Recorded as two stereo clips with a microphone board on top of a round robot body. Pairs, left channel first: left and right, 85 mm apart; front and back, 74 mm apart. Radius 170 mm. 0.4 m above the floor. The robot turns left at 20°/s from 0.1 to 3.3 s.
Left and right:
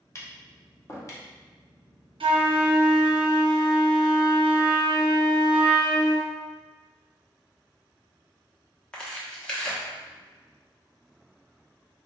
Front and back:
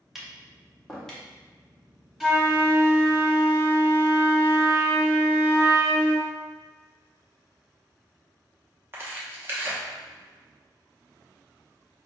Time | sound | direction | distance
0.1 | tapping | 90° left | 1.1 m
2.2 | a flute | 95° right | 1.0 m
8.9 | tearing paper | 160° left | 1.1 m